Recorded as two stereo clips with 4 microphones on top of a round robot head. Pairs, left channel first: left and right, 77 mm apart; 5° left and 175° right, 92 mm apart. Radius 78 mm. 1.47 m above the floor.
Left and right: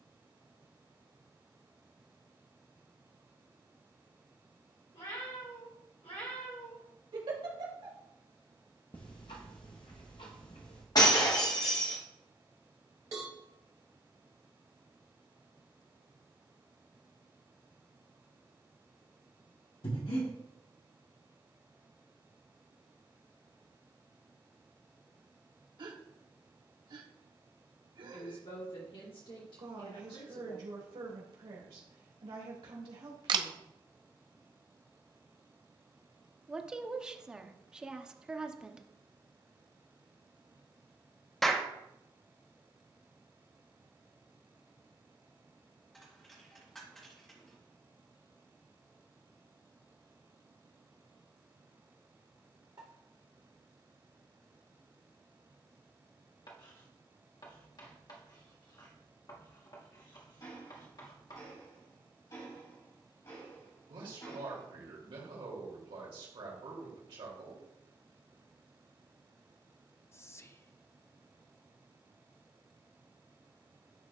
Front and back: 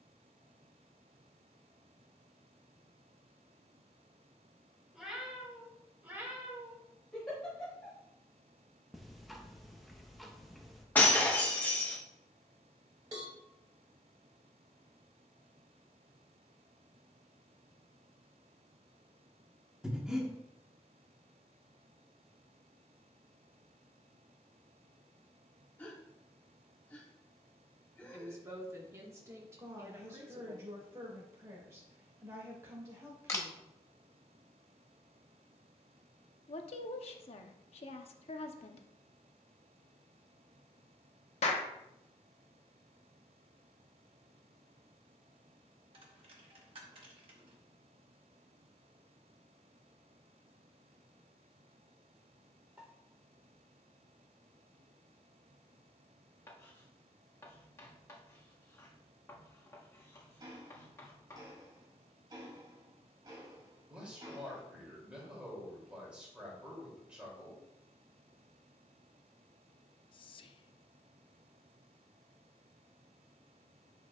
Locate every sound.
4.9 s a cat meowing: 100° left, 3 m; by 6.8 s 140° left, 1.7 m
7.1 s a giggle: 80° right, 3 m
8.9 s ticking: 95° left, 1.0 m
10.9 s breaking glass: 70° left, 1.0 m
13.1 s a cowbell: 130° right, 1.4 m
19.8 s breathing: 100° left, 1.5 m
25.8 s a gasp: 70° right, 1.1 m
28.1 s a woman speaking: 125° left, 1.7 m
29.6 s a woman speaking: 115° right, 2.5 m
33.3 s a camera shutter: 65° right, 0.7 m
36.5 s a woman speaking: 10° right, 0.9 m
41.4 s a clap: 5° left, 1.0 m
45.9 s a dropped coin: 175° left, 1.2 m
52.8 s a pop: 110° right, 1.3 m
56.5 s writing: 60° left, 1.7 m
60.4 s ticking: 140° left, 3 m
63.9 s a man speaking: 100° right, 3 m
70.1 s whispering: 35° left, 0.6 m